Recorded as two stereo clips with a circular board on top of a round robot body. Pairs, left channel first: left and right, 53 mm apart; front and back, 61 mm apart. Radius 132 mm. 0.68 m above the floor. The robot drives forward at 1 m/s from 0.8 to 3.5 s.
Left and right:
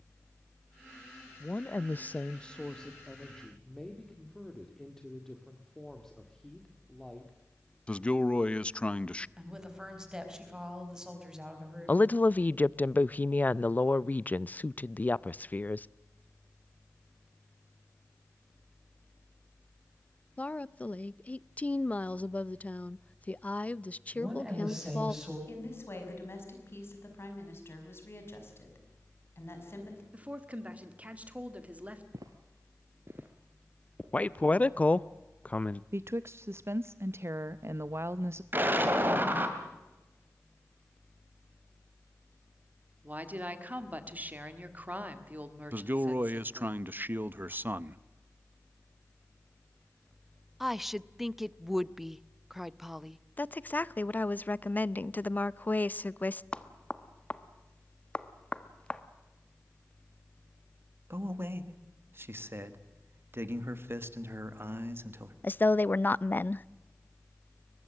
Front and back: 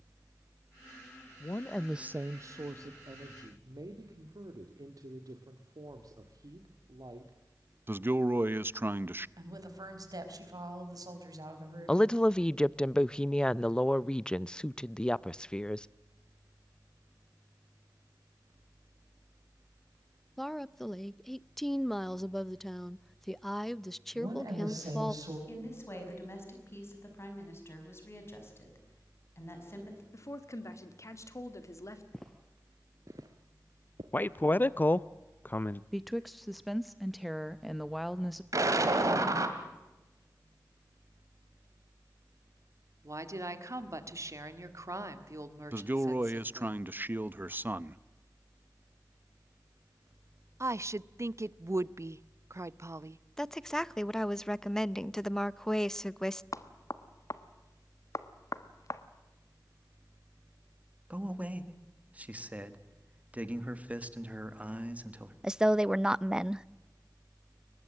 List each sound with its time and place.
1.4 s a woman speaking: 30° left, 0.7 m; by 7.4 s 170° left, 1.7 m
7.9 s a man speaking: 150° left, 0.7 m
9.4 s a woman speaking: 170° right, 4 m
11.9 s a woman speaking: 65° left, 0.5 m
20.4 s a woman speaking: 80° left, 0.7 m
24.1 s a woman speaking: 170° right, 7 m
25.5 s a woman speaking: 50° left, 5.5 m
30.1 s a woman speaking: 30° right, 2.5 m
32.1 s footsteps: 85° right, 1.2 m; by 34.0 s 170° left, 1.2 m
34.1 s a man speaking: 40° left, 0.5 m
35.9 s a woman speaking: 90° right, 0.7 m
38.5 s an explosion: 145° right, 1.8 m
43.0 s a woman speaking: 145° right, 2 m
45.7 s a man speaking: 130° right, 0.7 m
50.6 s a woman speaking: 175° right, 0.6 m
53.4 s a woman speaking: 75° left, 0.7 m
56.5 s knocking: 25° left, 1.3 m
61.1 s a man speaking: 120° right, 1.7 m
65.4 s a woman speaking: 110° left, 0.5 m